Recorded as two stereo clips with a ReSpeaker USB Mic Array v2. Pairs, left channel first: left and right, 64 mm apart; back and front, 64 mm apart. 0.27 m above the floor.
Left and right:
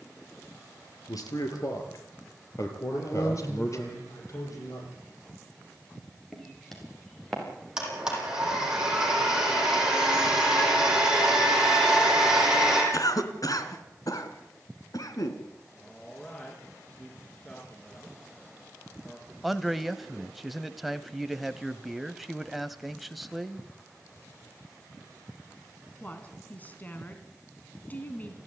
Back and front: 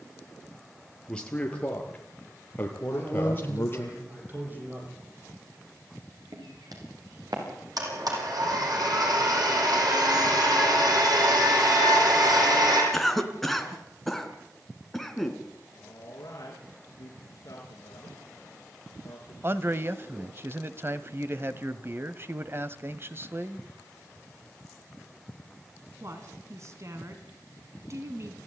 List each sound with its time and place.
1.1 s a man speaking: 105° left, 4.5 m; by 3.9 s 125° left, 5.5 m
2.9 s a man speaking: 60° left, 9.5 m
6.3 s footsteps: 5° left, 7.5 m; by 7.4 s 10° left, 8.5 m
7.8 s a blender: 10° right, 7.5 m
12.9 s a cough: 95° left, 3.5 m
15.8 s a man speaking: 155° left, 4 m
19.4 s a man speaking: straight ahead, 1.1 m
26.0 s a woman speaking: 30° left, 2.5 m